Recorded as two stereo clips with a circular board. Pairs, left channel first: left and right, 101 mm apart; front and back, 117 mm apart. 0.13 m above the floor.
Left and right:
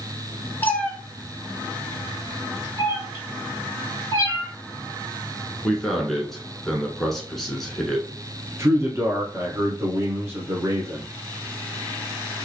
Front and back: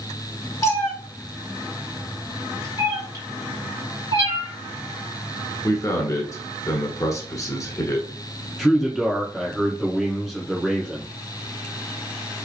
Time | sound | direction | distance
0.6 | a cat meowing | 35° left | 0.9 m
5.6 | a man speaking | 5° left | 1.2 m
8.6 | a man speaking | 95° right | 1.1 m